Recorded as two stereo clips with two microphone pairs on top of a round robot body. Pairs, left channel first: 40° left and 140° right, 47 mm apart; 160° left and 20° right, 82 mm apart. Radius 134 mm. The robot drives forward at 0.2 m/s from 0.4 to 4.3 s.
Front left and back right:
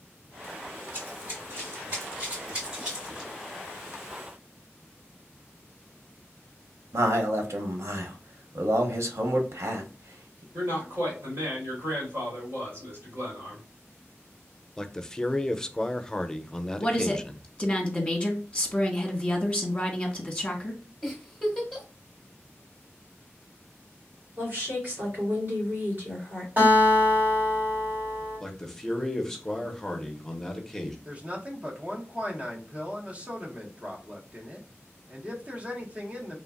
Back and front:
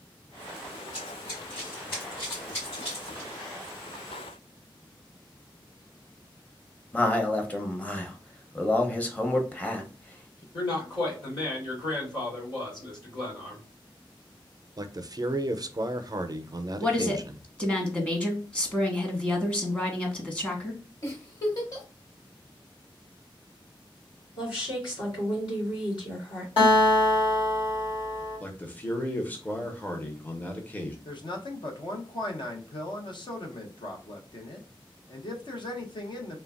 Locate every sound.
0.9 s running footsteps: 170° right, 1.9 m; by 3.3 s 145° left, 1.5 m
6.9 s a man speaking: 125° right, 0.7 m
10.5 s a man speaking: 170° right, 2.5 m
14.8 s a man speaking: 20° right, 0.5 m
16.8 s a woman speaking: 80° left, 1.0 m
21.0 s a giggle: 110° left, 1.4 m
24.4 s a woman speaking: 170° left, 1.8 m
26.6 s a guitar: 170° left, 1.9 m
28.4 s a man speaking: 85° left, 0.7 m
31.1 s a man speaking: 150° left, 0.8 m